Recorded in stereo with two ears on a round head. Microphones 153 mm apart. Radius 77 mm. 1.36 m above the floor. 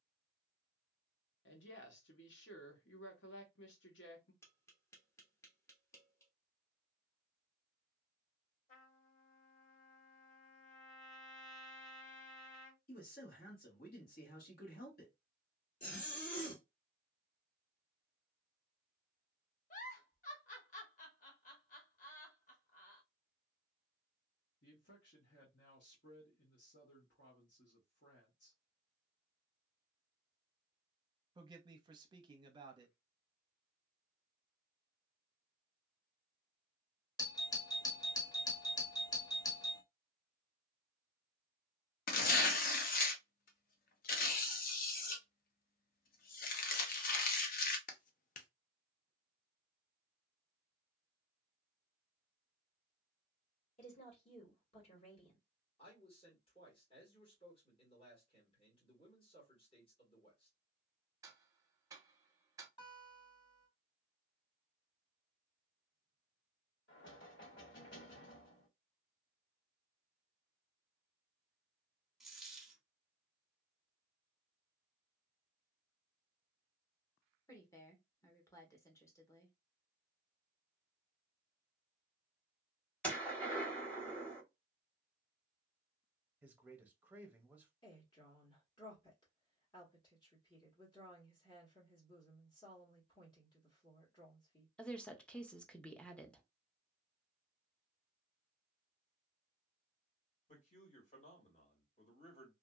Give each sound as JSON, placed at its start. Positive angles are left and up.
{"t": 1.4, "sound": "a woman speaking", "side_deg": 80, "distance_m": 1.0}
{"t": 4.4, "sound": "tapping", "side_deg": 15, "distance_m": 0.9}
{"t": 8.7, "sound": "a trumpet", "side_deg": 50, "distance_m": 2.5}
{"t": 12.9, "sound": "a man speaking", "side_deg": 55, "distance_m": 1.6}
{"t": 15.8, "sound": "a zipper", "side_deg": 45, "distance_m": 1.9}
{"t": 19.7, "sound": "a giggle", "side_deg": 50, "distance_m": 0.9}
{"t": 24.6, "sound": "a man speaking", "side_deg": 65, "distance_m": 1.3}
{"t": 31.4, "sound": "a man speaking", "side_deg": -25, "distance_m": 0.7}
{"t": 37.2, "sound": "a doorbell", "side_deg": 20, "distance_m": 0.6}
{"t": 42.1, "sound": "tearing paper", "side_deg": 55, "distance_m": 0.6}
{"t": 47.9, "sound": "a clap", "side_deg": 50, "distance_m": 0.5}
{"t": 53.8, "sound": "a woman speaking", "side_deg": 40, "distance_m": 1.8}
{"t": 55.8, "sound": "a man speaking", "side_deg": 30, "distance_m": 1.6}
{"t": 61.2, "sound": "ticking", "side_deg": -20, "distance_m": 0.6}
{"t": 62.8, "sound": "a guitar", "side_deg": 30, "distance_m": 1.9}
{"t": 66.9, "sound": "knocking", "side_deg": 70, "distance_m": 1.6}
{"t": 72.2, "sound": "a dropped coin", "side_deg": 0, "distance_m": 0.9}
{"t": 77.5, "sound": "a woman speaking", "side_deg": 20, "distance_m": 1.1}
{"t": 83.0, "sound": "a gunshot", "side_deg": 5, "distance_m": 1.4}
{"t": 86.4, "sound": "a man speaking", "side_deg": -10, "distance_m": 0.9}
{"t": 87.8, "sound": "a woman speaking", "side_deg": 25, "distance_m": 1.4}
{"t": 94.8, "sound": "a woman speaking", "side_deg": 5, "distance_m": 0.7}
{"t": 100.5, "sound": "a man speaking", "side_deg": 40, "distance_m": 1.9}